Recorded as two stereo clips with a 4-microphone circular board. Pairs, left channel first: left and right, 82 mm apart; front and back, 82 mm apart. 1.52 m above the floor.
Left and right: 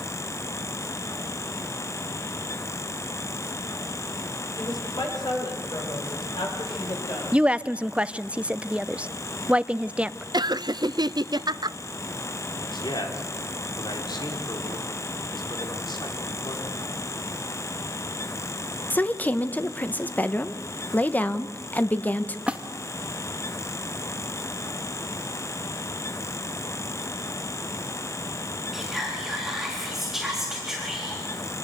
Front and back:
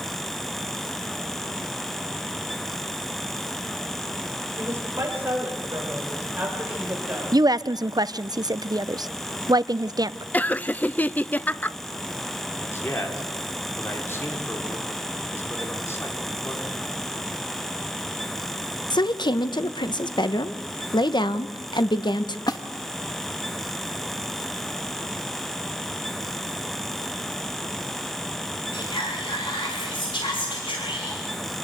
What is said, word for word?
He was quite silent for a moment after he had gone. You ask him some questions, he said to the others, wiping his damp. Yeah. Yet, what I have seen for you is but an unsightly blood. So he came into the prince's bedroom, lay down, and began to...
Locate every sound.
4.6 s a woman speaking: 125° left, 6.5 m; by 7.2 s 105° left, 7.5 m
7.3 s a woman speaking: 160° right, 0.5 m
10.3 s laughter: 70° right, 0.5 m
12.6 s a man speaking: 60° left, 4 m
18.9 s a woman speaking: 20° left, 1.1 m
22.5 s a splash: 20° right, 1.2 m
28.7 s whispering: 5° right, 3.5 m